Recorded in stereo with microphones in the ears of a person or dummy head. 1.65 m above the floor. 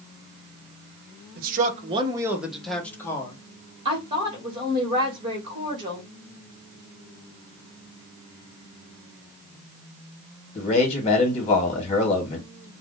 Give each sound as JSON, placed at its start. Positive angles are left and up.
{"t": 1.4, "sound": "a man speaking", "side_deg": -50, "distance_m": 0.9}
{"t": 3.9, "sound": "a woman speaking", "side_deg": -25, "distance_m": 1.4}
{"t": 10.6, "sound": "a man speaking", "side_deg": 30, "distance_m": 1.2}